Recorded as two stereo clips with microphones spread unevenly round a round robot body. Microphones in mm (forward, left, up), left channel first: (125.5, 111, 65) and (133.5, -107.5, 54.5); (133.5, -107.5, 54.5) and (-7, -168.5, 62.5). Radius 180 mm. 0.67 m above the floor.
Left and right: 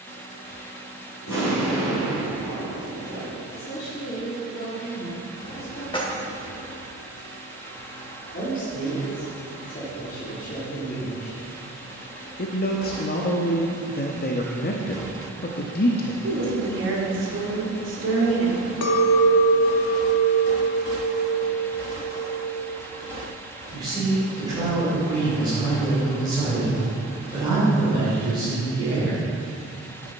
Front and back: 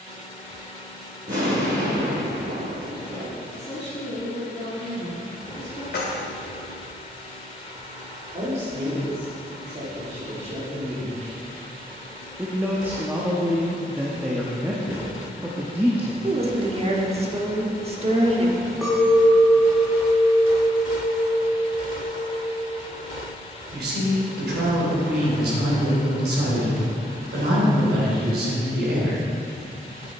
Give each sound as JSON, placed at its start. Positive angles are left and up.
{"t": 1.3, "sound": "an explosion", "azimuth_deg": 145, "distance_m": 4.0}
{"t": 3.5, "sound": "a woman speaking", "azimuth_deg": 85, "distance_m": 4.0}
{"t": 5.9, "sound": "keys jangling", "azimuth_deg": 20, "distance_m": 1.7}
{"t": 8.3, "sound": "a man speaking", "azimuth_deg": 150, "distance_m": 1.9}
{"t": 12.4, "sound": "a man speaking", "azimuth_deg": 125, "distance_m": 0.6}
{"t": 16.2, "sound": "a woman speaking", "azimuth_deg": -105, "distance_m": 2.5}
{"t": 18.8, "sound": "a clink", "azimuth_deg": 115, "distance_m": 0.7}
{"t": 23.7, "sound": "a woman speaking", "azimuth_deg": -165, "distance_m": 3.0}